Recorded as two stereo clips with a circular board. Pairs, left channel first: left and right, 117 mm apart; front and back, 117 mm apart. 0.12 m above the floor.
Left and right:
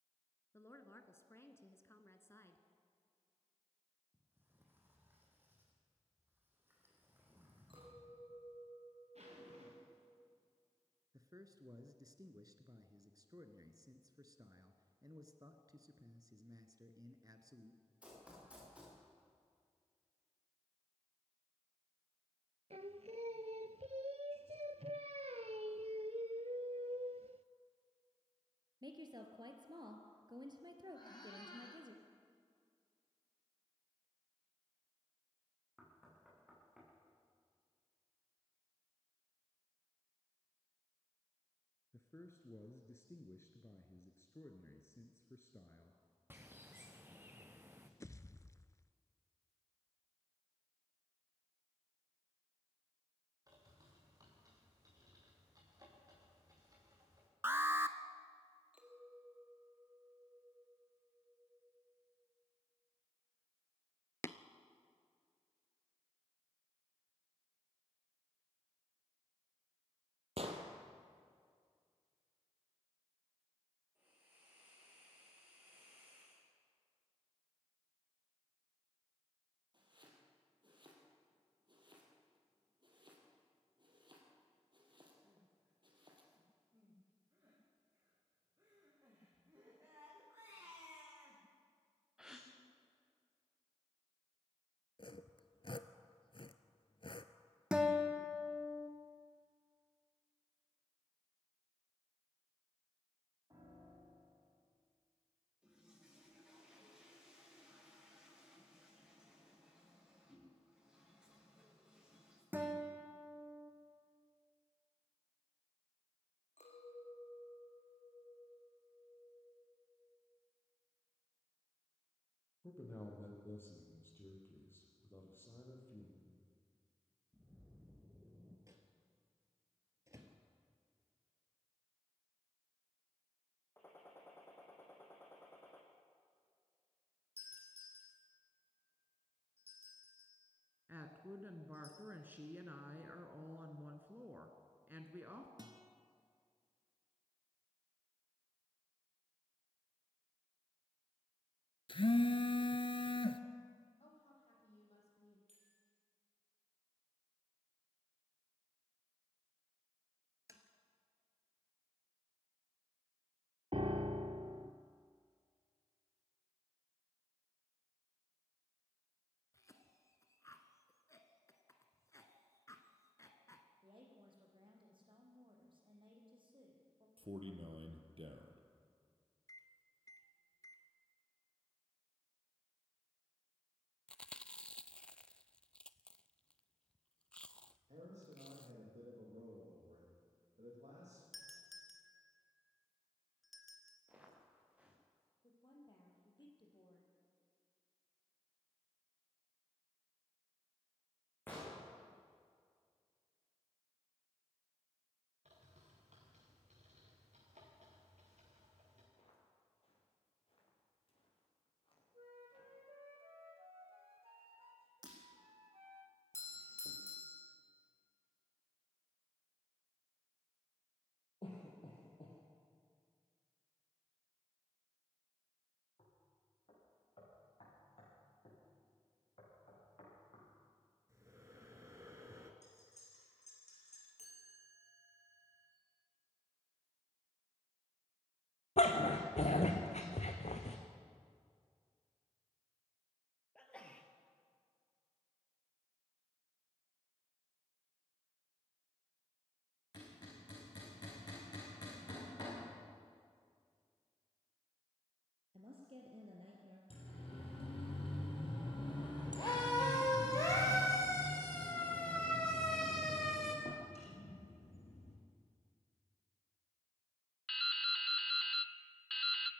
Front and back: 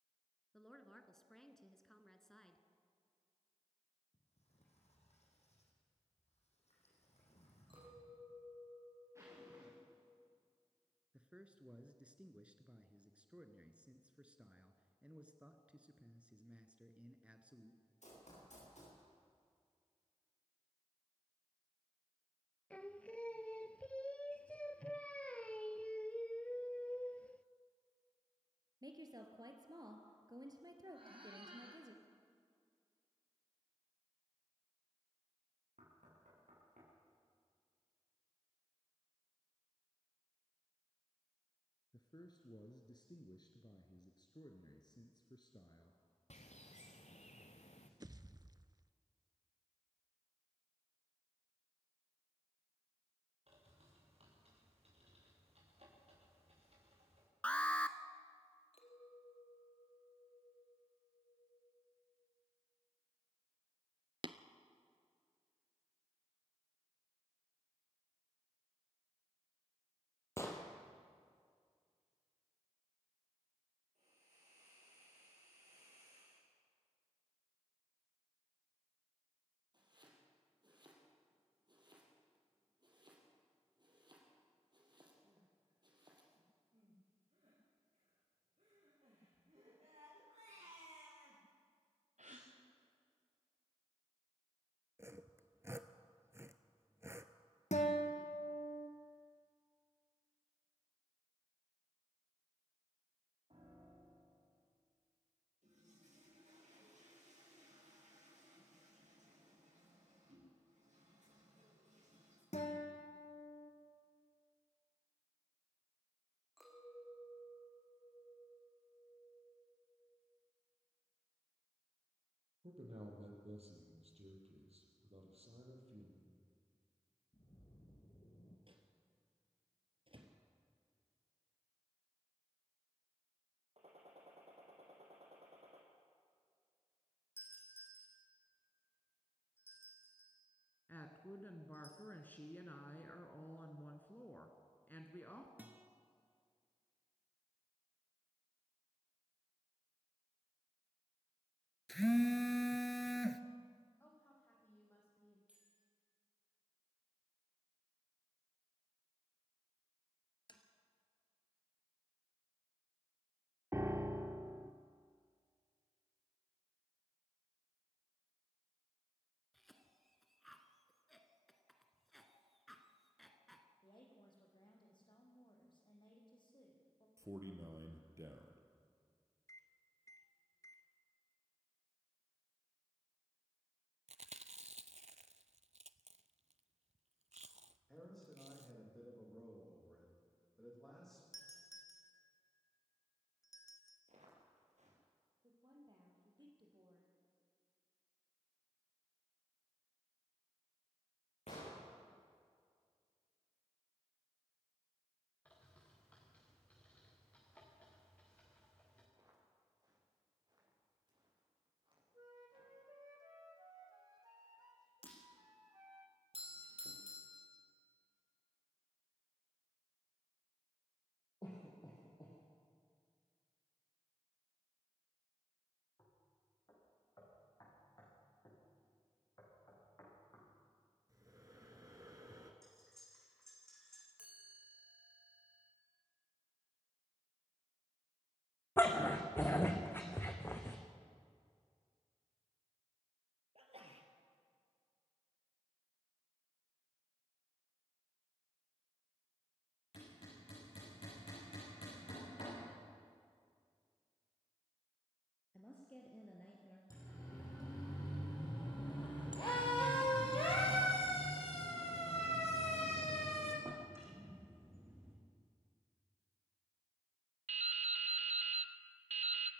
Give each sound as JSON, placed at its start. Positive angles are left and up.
{"t": 0.5, "sound": "a woman speaking", "azimuth_deg": 80, "distance_m": 1.4}
{"t": 4.1, "sound": "a sliding door", "azimuth_deg": -20, "distance_m": 3.5}
{"t": 7.7, "sound": "a clink", "azimuth_deg": -135, "distance_m": 5.0}
{"t": 9.2, "sound": "a zipper", "azimuth_deg": -115, "distance_m": 5.0}
{"t": 11.1, "sound": "a man speaking", "azimuth_deg": -105, "distance_m": 1.5}
{"t": 18.0, "sound": "running footsteps", "azimuth_deg": -10, "distance_m": 8.5}
{"t": 22.7, "sound": "singing", "azimuth_deg": -80, "distance_m": 0.5}
{"t": 28.8, "sound": "a woman speaking", "azimuth_deg": -130, "distance_m": 2.0}
{"t": 30.9, "sound": "a squeak", "azimuth_deg": 140, "distance_m": 2.5}
{"t": 35.8, "sound": "knocking", "azimuth_deg": -175, "distance_m": 7.0}
{"t": 41.9, "sound": "a man speaking", "azimuth_deg": 35, "distance_m": 1.5}
{"t": 46.3, "sound": "a bird", "azimuth_deg": -20, "distance_m": 1.9}
{"t": 48.0, "sound": "a pop", "azimuth_deg": 140, "distance_m": 0.5}
{"t": 53.5, "sound": "a bird", "azimuth_deg": -150, "distance_m": 7.0}
{"t": 57.4, "sound": "an alarm", "azimuth_deg": -60, "distance_m": 0.9}
{"t": 58.7, "sound": "a clink", "azimuth_deg": -10, "distance_m": 2.5}
{"t": 64.2, "sound": "tapping", "azimuth_deg": 150, "distance_m": 0.7}
{"t": 70.4, "sound": "an explosion", "azimuth_deg": -65, "distance_m": 2.0}
{"t": 74.0, "sound": "a hiss", "azimuth_deg": -160, "distance_m": 7.0}
{"t": 79.7, "sound": "chopping", "azimuth_deg": -135, "distance_m": 4.0}
{"t": 85.2, "sound": "crying", "azimuth_deg": -150, "distance_m": 6.5}
{"t": 92.2, "sound": "a gasp", "azimuth_deg": -175, "distance_m": 3.5}
{"t": 95.0, "sound": "sawing", "azimuth_deg": 120, "distance_m": 0.8}
{"t": 97.7, "sound": "a guitar", "azimuth_deg": -10, "distance_m": 1.9}
{"t": 103.5, "sound": "a piano", "azimuth_deg": -145, "distance_m": 9.0}
{"t": 105.6, "sound": "a toilet flushing", "azimuth_deg": -175, "distance_m": 8.5}
{"t": 112.5, "sound": "a guitar", "azimuth_deg": -15, "distance_m": 2.5}
{"t": 116.6, "sound": "a clink", "azimuth_deg": 90, "distance_m": 4.0}
{"t": 122.6, "sound": "a man speaking", "azimuth_deg": 160, "distance_m": 4.5}
{"t": 127.3, "sound": "a splash", "azimuth_deg": -10, "distance_m": 2.0}
{"t": 128.7, "sound": "a microwave", "azimuth_deg": -150, "distance_m": 2.0}
{"t": 133.8, "sound": "a gunshot", "azimuth_deg": 160, "distance_m": 3.5}
{"t": 137.4, "sound": "a doorbell", "azimuth_deg": -70, "distance_m": 7.0}
{"t": 140.9, "sound": "a woman speaking", "azimuth_deg": -45, "distance_m": 1.4}
{"t": 145.6, "sound": "a guitar", "azimuth_deg": -110, "distance_m": 1.4}
{"t": 151.9, "sound": "a phone buzzing", "azimuth_deg": 90, "distance_m": 0.9}
{"t": 154.0, "sound": "a woman speaking", "azimuth_deg": 70, "distance_m": 6.5}
{"t": 155.5, "sound": "a bell", "azimuth_deg": -100, "distance_m": 3.5}
{"t": 160.5, "sound": "tapping", "azimuth_deg": -35, "distance_m": 2.0}
{"t": 163.7, "sound": "a piano", "azimuth_deg": -115, "distance_m": 1.0}
{"t": 169.5, "sound": "a cough", "azimuth_deg": 90, "distance_m": 1.4}
{"t": 173.8, "sound": "a woman speaking", "azimuth_deg": -45, "distance_m": 5.0}
{"t": 177.2, "sound": "a man speaking", "azimuth_deg": -120, "distance_m": 2.0}
{"t": 179.5, "sound": "a microwave", "azimuth_deg": 50, "distance_m": 1.2}
{"t": 184.1, "sound": "chewing", "azimuth_deg": 170, "distance_m": 0.5}
{"t": 187.9, "sound": "a man speaking", "azimuth_deg": -85, "distance_m": 7.5}
{"t": 191.3, "sound": "a doorbell", "azimuth_deg": 0, "distance_m": 2.0}
{"t": 194.1, "sound": "footsteps", "azimuth_deg": -170, "distance_m": 6.0}
{"t": 195.4, "sound": "a woman speaking", "azimuth_deg": 135, "distance_m": 4.5}
{"t": 201.5, "sound": "an explosion", "azimuth_deg": 20, "distance_m": 10.0}
{"t": 205.4, "sound": "a bird", "azimuth_deg": -75, "distance_m": 6.0}
{"t": 209.1, "sound": "footsteps", "azimuth_deg": 120, "distance_m": 6.5}
{"t": 212.1, "sound": "a flute", "azimuth_deg": -125, "distance_m": 3.5}
{"t": 215.0, "sound": "breaking glass", "azimuth_deg": -35, "distance_m": 3.5}
{"t": 216.3, "sound": "a doorbell", "azimuth_deg": 155, "distance_m": 3.0}
{"t": 221.4, "sound": "a cough", "azimuth_deg": 55, "distance_m": 4.0}
{"t": 226.0, "sound": "knocking", "azimuth_deg": 60, "distance_m": 7.0}
{"t": 231.1, "sound": "breathing", "azimuth_deg": -140, "distance_m": 2.0}
{"t": 232.6, "sound": "cutlery clinking", "azimuth_deg": 85, "distance_m": 5.5}
{"t": 234.2, "sound": "a chime", "azimuth_deg": 100, "distance_m": 3.0}
{"t": 238.8, "sound": "a dog barking", "azimuth_deg": 70, "distance_m": 2.5}
{"t": 243.6, "sound": "a sneeze", "azimuth_deg": 170, "distance_m": 2.5}
{"t": 249.9, "sound": "hammering", "azimuth_deg": 35, "distance_m": 9.0}
{"t": 255.5, "sound": "a woman speaking", "azimuth_deg": -75, "distance_m": 2.5}
{"t": 256.9, "sound": "a siren", "azimuth_deg": 60, "distance_m": 5.0}
{"t": 263.6, "sound": "a drawer", "azimuth_deg": 110, "distance_m": 4.5}
{"t": 267.5, "sound": "dripping", "azimuth_deg": 180, "distance_m": 0.7}